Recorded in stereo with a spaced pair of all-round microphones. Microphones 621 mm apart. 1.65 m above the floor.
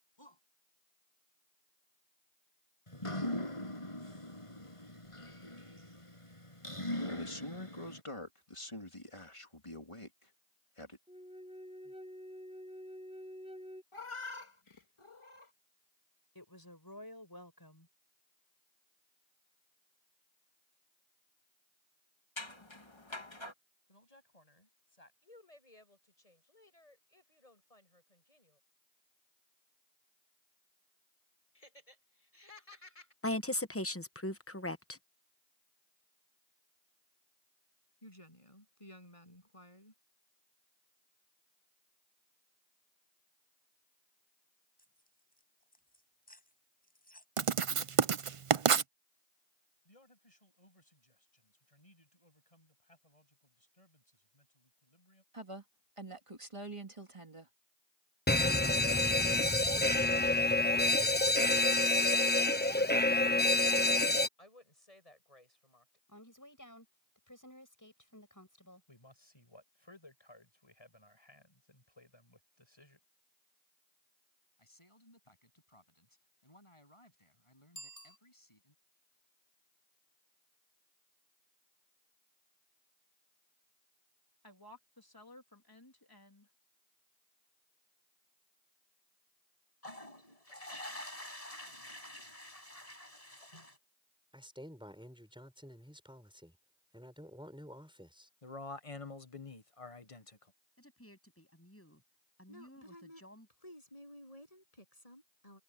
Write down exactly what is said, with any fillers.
And the sooner it grows dark, the sooner the ash will be awake at it. It was a royal welcome. Little Jack Horner sat. You may be able to change later if you don't find her congenial. My anticipations proved correct. Eugenio, the young man inquired. The artificial oversuggestions which are needed to overcome the pathological disturbances of mental equilibrium. Cover and let cook slowly until tender. I wouldn't say that, Grace remarked. On his way down, the prisoner escaped from the constable. We must see what further cards we have in our hands and play them with decision. I sailed in the packet to Providence, and when I arrived there, I learned that every seat in... I walked the cellar from end to end. I stand by Andrew Johnson and his policy, and I don't want no office. The raw animals beneath are identical. It appeared to be a mule, a mule no, with I'm a John... Please, may we wait and pick some? Our...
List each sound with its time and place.
0.2 s a shout: 45° left (ahead or behind)
2.9 s dripping: 55° left (ahead or behind)
7.1 s a man speaking: 55° left (ahead or behind)
11.1 s a flute: 10° right (ahead or behind)
13.9 s a cat meowing: 50° left (ahead or behind)
16.4 s a woman speaking: 35° left (ahead or behind)
22.4 s scissors: 45° left (ahead or behind)
23.9 s a woman speaking: 80° left
25.2 s a woman speaking: 80° left
31.6 s laughter: 65° left (ahead or behind)
33.2 s a woman speaking: 20° left (ahead or behind)
38.0 s a woman speaking: 60° left (ahead or behind)
44.8 s tearing paper: 15° left (ahead or behind)
47.4 s writing: 55° right (ahead or behind)
49.9 s a man speaking: 65° left (ahead or behind)
55.3 s a woman speaking: 55° right (ahead or behind)
58.3 s a fire alarm: 15° left (ahead or behind)
64.4 s a woman speaking: 70° left (ahead or behind)
66.1 s a woman speaking: 30° left (ahead or behind)
68.9 s a man speaking: 45° left (ahead or behind)
74.6 s a man speaking: 55° left (ahead or behind)
77.8 s a bicycle bell: 80° left
84.4 s a woman speaking: 35° left (ahead or behind)
89.8 s a toilet flushing: 70° left (ahead or behind)
94.3 s a man speaking: 10° right (ahead or behind)
98.4 s a man speaking: 60° left (ahead or behind)
100.8 s a woman speaking: 20° left (ahead or behind)
102.5 s a woman speaking: 75° left (ahead or behind)